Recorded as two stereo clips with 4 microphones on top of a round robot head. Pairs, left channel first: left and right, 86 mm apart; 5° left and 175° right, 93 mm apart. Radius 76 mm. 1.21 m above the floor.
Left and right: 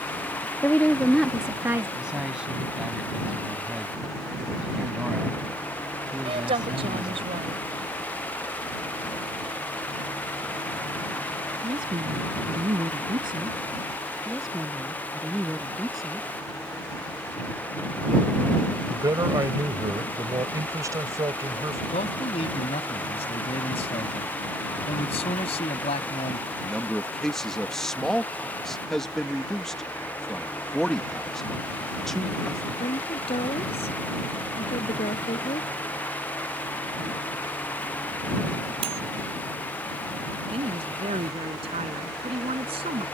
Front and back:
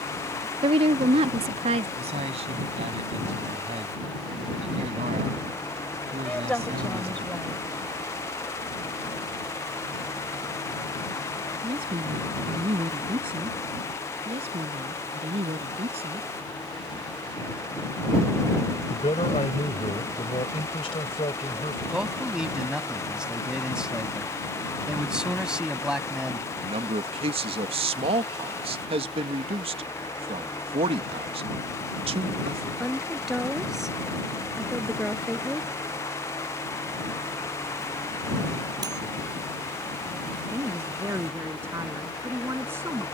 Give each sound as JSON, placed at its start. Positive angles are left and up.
{"t": 0.6, "sound": "a woman speaking", "azimuth_deg": 160}
{"t": 2.0, "sound": "a man speaking", "azimuth_deg": -175}
{"t": 6.2, "sound": "a woman speaking", "azimuth_deg": -80}
{"t": 11.6, "sound": "a woman speaking", "azimuth_deg": -135}
{"t": 14.2, "sound": "a woman speaking", "azimuth_deg": -175}
{"t": 18.9, "sound": "a man speaking", "azimuth_deg": -40}
{"t": 21.9, "sound": "a man speaking", "azimuth_deg": 100}
{"t": 26.6, "sound": "a man speaking", "azimuth_deg": 175}
{"t": 32.8, "sound": "a woman speaking", "azimuth_deg": 100}
{"t": 38.8, "sound": "cutlery clinking", "azimuth_deg": -120}
{"t": 40.5, "sound": "a woman speaking", "azimuth_deg": -105}